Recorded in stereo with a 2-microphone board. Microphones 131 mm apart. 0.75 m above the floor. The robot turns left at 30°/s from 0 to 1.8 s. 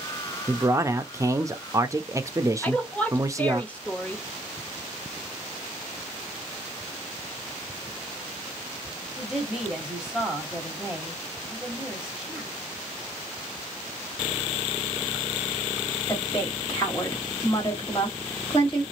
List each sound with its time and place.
0.5 s a man speaking: 20° right (ahead or behind), 0.5 m; by 3.6 s 25° right (ahead or behind), 0.5 m
2.6 s a woman speaking: 10° left (ahead or behind), 0.9 m
9.2 s a woman speaking: 5° left (ahead or behind), 1.4 m
16.1 s a woman speaking: 20° left (ahead or behind), 1.8 m